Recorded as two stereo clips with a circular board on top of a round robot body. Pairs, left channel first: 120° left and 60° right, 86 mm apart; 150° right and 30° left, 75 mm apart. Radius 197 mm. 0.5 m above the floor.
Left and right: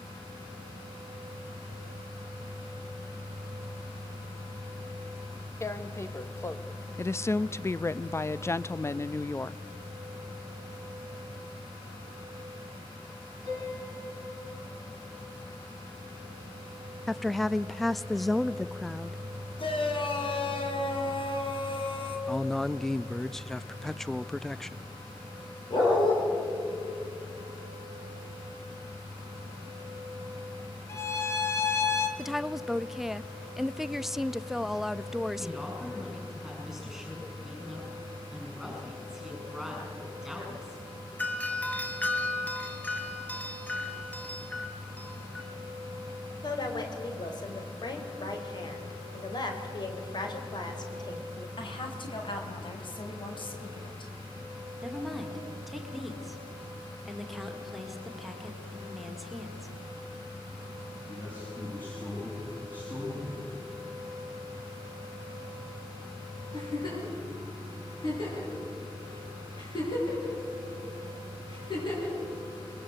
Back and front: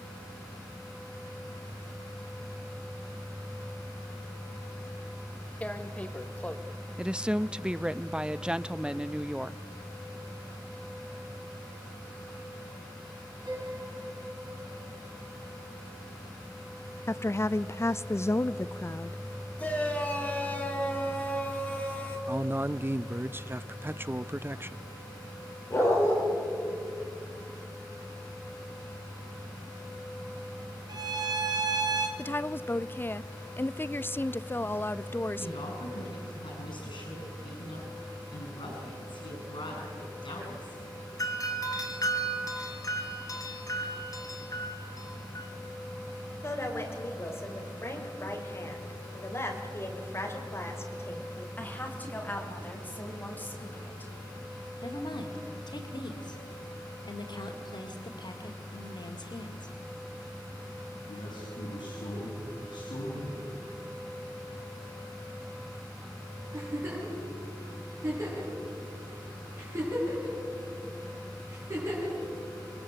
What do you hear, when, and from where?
5.6 s tearing paper: 150° left, 1.4 m
7.0 s a woman speaking: 95° left, 0.7 m
13.4 s a piano: 80° left, 8.5 m
17.1 s a woman speaking: 155° right, 0.7 m
19.6 s a shout: 135° left, 4.5 m
22.3 s a man speaking: 35° left, 0.7 m
25.7 s a dog barking: 155° left, 6.5 m
30.9 s a violin: 60° left, 2.5 m
32.2 s a woman speaking: 145° right, 0.7 m
35.4 s a woman speaking: 150° right, 6.5 m
41.2 s a doorbell: 175° right, 2.5 m
46.4 s a woman speaking: 155° left, 3.5 m
51.6 s a woman speaking: 140° left, 4 m
54.8 s a woman speaking: 150° right, 2.5 m
61.1 s a man speaking: 170° right, 6.5 m
66.5 s a giggle: 85° left, 7.5 m